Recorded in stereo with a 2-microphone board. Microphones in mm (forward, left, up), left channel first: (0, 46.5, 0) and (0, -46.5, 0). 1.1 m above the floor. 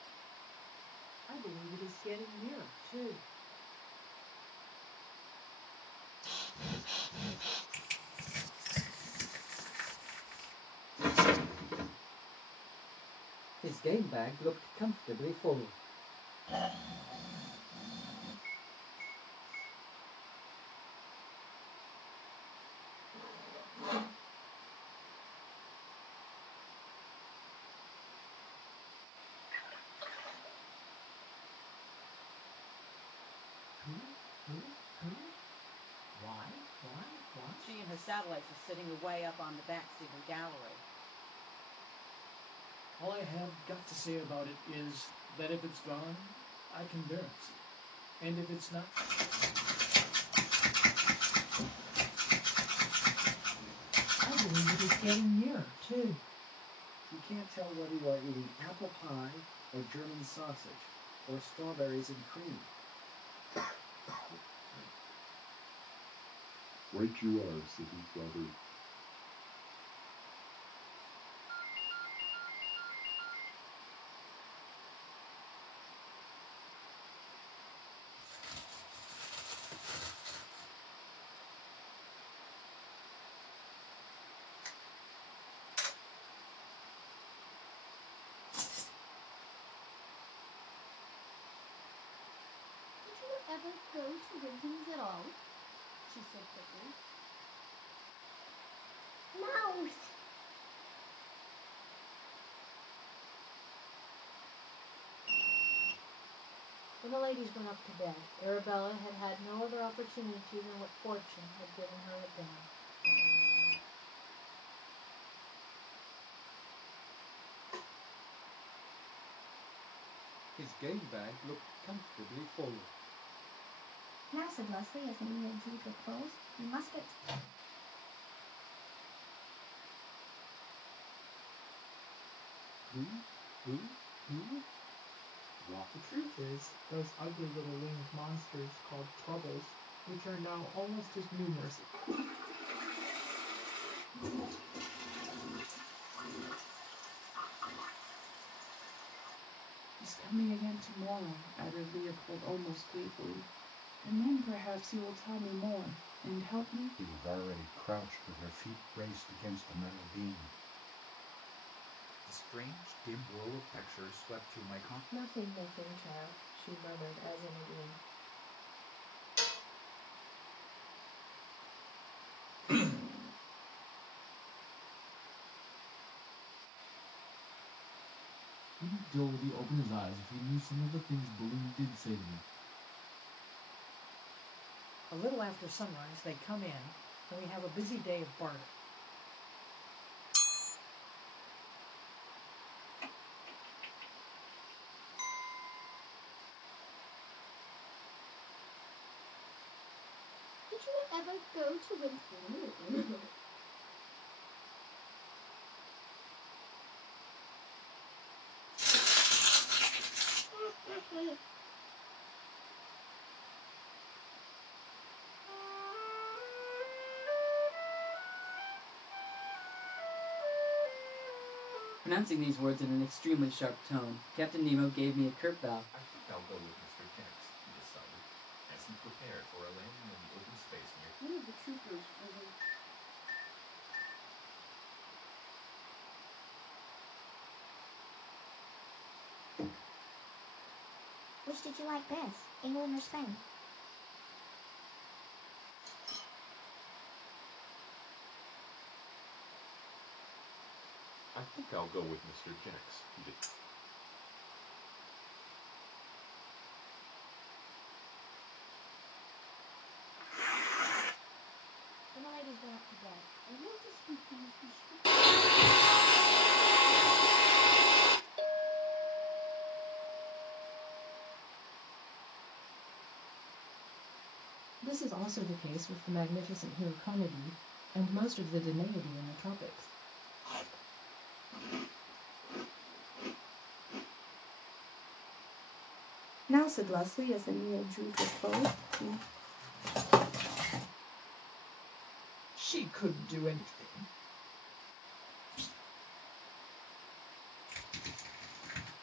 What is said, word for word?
I believe it is getting nearer, too. His game bag looked comfortably full. Who? Who? Who? Why? Why? Why? She and her satellites are sitting away up on the back seat of the gallery. All I have got to say about it is that if it's gone, I can bear it. And if it's not... I believe it is getting nearer, too. You can't tell whether you are eating apple pie or German sausage or strawberries and cream. Right you are, City Brother. Ever go to Winton's at all? She said quickly. Mouse! When the ladies went up to bed, Arabella had had no other opportunity than what fortune had given her at dinner. His game bag looked comfortably full. Now, said Leslie, as the meal drew to a close, we must get... Who? Who? Who? What? The truth is, those ugly little winged monsters called Troubles, which are now almost as numerous... He's coming again tomorrow, added Leopold almost gleefully. And then perhaps he will tell me more, and help me. She was already crouched with her feet braced against the metal beam. A strange, dim whirl of pictures swept through my consciousness. Nothing, nothing, child, she murmured as in a dream. Wouldn't Doherty open his eyes if he knew some of the things Balloon did say to me? A little after sunrise, they come in, and we have a busy day of barter. Did you ever go to Winton? Pronouncing these words in an extremely sharp tone, Captain Nemo gave me a curt bow. I think I'll go with Mister Tex, he decided, as he prepared for a landing in the open space near... One of the troopers was a... Which did you like best, England or Spain? I think I'll go with Mister Jenks. He did. When the ladies went up to bed, I noticed you things restricted. This is also the case with the magnificent Hyrcanidae and most of the Danaidae in the tropics. Now, said Leslie, as the meal drew to a close. She couldn't do anything.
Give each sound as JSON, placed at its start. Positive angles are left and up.
{"t": 1.3, "sound": "a woman speaking", "side_deg": -25, "distance_m": 0.7}
{"t": 6.2, "sound": "breathing", "side_deg": 5, "distance_m": 0.7}
{"t": 7.7, "sound": "crushing", "side_deg": 5, "distance_m": 1.6}
{"t": 11.0, "sound": "a rattle", "side_deg": -25, "distance_m": 0.7}
{"t": 13.6, "sound": "a man speaking", "side_deg": 45, "distance_m": 0.8}
{"t": 16.5, "sound": "snoring", "side_deg": 0, "distance_m": 1.7}
{"t": 18.4, "sound": "a microwave", "side_deg": -5, "distance_m": 1.8}
{"t": 23.1, "sound": "sawing", "side_deg": -55, "distance_m": 0.8}
{"t": 29.5, "sound": "a splash", "side_deg": 20, "distance_m": 1.4}
{"t": 33.8, "sound": "a man speaking", "side_deg": 0, "distance_m": 1.8}
{"t": 37.6, "sound": "a woman speaking", "side_deg": 5, "distance_m": 0.7}
{"t": 43.0, "sound": "a man speaking", "side_deg": 10, "distance_m": 1.0}
{"t": 49.0, "sound": "scissors", "side_deg": 60, "distance_m": 0.7}
{"t": 54.2, "sound": "a woman speaking", "side_deg": -5, "distance_m": 1.7}
{"t": 57.1, "sound": "a man speaking", "side_deg": 10, "distance_m": 1.0}
{"t": 63.5, "sound": "a cough", "side_deg": 40, "distance_m": 0.7}
{"t": 66.9, "sound": "a man speaking", "side_deg": -15, "distance_m": 0.8}
{"t": 71.5, "sound": "a ringtone", "side_deg": 45, "distance_m": 1.0}
{"t": 78.2, "sound": "a crack", "side_deg": -50, "distance_m": 1.2}
{"t": 84.7, "sound": "a camera shutter", "side_deg": 15, "distance_m": 1.1}
{"t": 88.5, "sound": "keys jangling", "side_deg": 25, "distance_m": 0.8}
{"t": 93.0, "sound": "a woman speaking", "side_deg": -55, "distance_m": 0.6}
{"t": 99.3, "sound": "a child speaking", "side_deg": 25, "distance_m": 0.7}
{"t": 105.3, "sound": "an alarm", "side_deg": -25, "distance_m": 1.1}
{"t": 107.0, "sound": "a woman speaking", "side_deg": 50, "distance_m": 0.7}
{"t": 113.0, "sound": "an alarm", "side_deg": 0, "distance_m": 0.8}
{"t": 117.7, "sound": "a snare drum", "side_deg": -40, "distance_m": 0.7}
{"t": 120.6, "sound": "a man speaking", "side_deg": -10, "distance_m": 0.6}
{"t": 124.3, "sound": "a woman speaking", "side_deg": -50, "distance_m": 1.3}
{"t": 127.2, "sound": "a microwave", "side_deg": -10, "distance_m": 1.1}
{"t": 132.9, "sound": "a man speaking", "side_deg": 40, "distance_m": 1.4}
{"t": 135.9, "sound": "a woman speaking", "side_deg": 50, "distance_m": 1.2}
{"t": 141.9, "sound": "a toilet flushing", "side_deg": -60, "distance_m": 1.1}
{"t": 144.1, "sound": "a toilet flushing", "side_deg": -10, "distance_m": 1.4}
{"t": 150.0, "sound": "a woman speaking", "side_deg": -5, "distance_m": 1.3}
{"t": 157.0, "sound": "a man speaking", "side_deg": -30, "distance_m": 0.6}
{"t": 162.3, "sound": "a man speaking", "side_deg": 35, "distance_m": 0.5}
{"t": 165.1, "sound": "a woman speaking", "side_deg": 65, "distance_m": 0.8}
{"t": 169.4, "sound": "dishes clattering", "side_deg": 25, "distance_m": 0.9}
{"t": 172.7, "sound": "throat clearing", "side_deg": -55, "distance_m": 0.9}
{"t": 178.8, "sound": "a man speaking", "side_deg": 0, "distance_m": 1.8}
{"t": 185.1, "sound": "a man speaking", "side_deg": 25, "distance_m": 0.6}
{"t": 190.3, "sound": "a chime", "side_deg": 0, "distance_m": 1.8}
{"t": 193.0, "sound": "a crack", "side_deg": 40, "distance_m": 1.3}
{"t": 195.2, "sound": "a clink", "side_deg": -50, "distance_m": 0.8}
{"t": 200.7, "sound": "a woman speaking", "side_deg": -70, "distance_m": 0.5}
{"t": 202.3, "sound": "laughter", "side_deg": 10, "distance_m": 0.9}
{"t": 208.8, "sound": "chopping", "side_deg": -30, "distance_m": 1.2}
{"t": 210.5, "sound": "laughter", "side_deg": 5, "distance_m": 1.2}
{"t": 215.4, "sound": "a flute", "side_deg": -10, "distance_m": 1.1}
{"t": 222.1, "sound": "a man speaking", "side_deg": -10, "distance_m": 1.0}
{"t": 225.9, "sound": "a man speaking", "side_deg": 45, "distance_m": 1.5}
{"t": 231.2, "sound": "a woman speaking", "side_deg": -5, "distance_m": 1.1}
{"t": 232.6, "sound": "a microwave", "side_deg": 45, "distance_m": 0.7}
{"t": 239.6, "sound": "knocking", "side_deg": 5, "distance_m": 1.0}
{"t": 241.5, "sound": "a woman speaking", "side_deg": 20, "distance_m": 0.6}
{"t": 245.9, "sound": "cutlery clinking", "side_deg": -35, "distance_m": 0.5}
{"t": 251.3, "sound": "a man speaking", "side_deg": 70, "distance_m": 0.5}
{"t": 253.4, "sound": "cutlery clinking", "side_deg": 20, "distance_m": 1.0}
{"t": 260.2, "sound": "tearing paper", "side_deg": 30, "distance_m": 0.5}
{"t": 262.1, "sound": "a woman speaking", "side_deg": 70, "distance_m": 0.8}
{"t": 263.5, "sound": "a man speaking", "side_deg": -50, "distance_m": 1.1}
{"t": 265.1, "sound": "a blender", "side_deg": 85, "distance_m": 0.5}
{"t": 268.4, "sound": "a clink", "side_deg": -75, "distance_m": 0.7}
{"t": 274.8, "sound": "a woman speaking", "side_deg": -50, "distance_m": 0.7}
{"t": 280.4, "sound": "chewing", "side_deg": 45, "distance_m": 0.9}
{"t": 286.5, "sound": "a woman speaking", "side_deg": 30, "distance_m": 0.6}
{"t": 288.2, "sound": "a rattle", "side_deg": 0, "distance_m": 0.9}
{"t": 292.6, "sound": "a woman speaking", "side_deg": -5, "distance_m": 1.6}
{"t": 295.6, "sound": "a clunk", "side_deg": -25, "distance_m": 1.2}
{"t": 297.7, "sound": "crushing", "side_deg": -30, "distance_m": 1.4}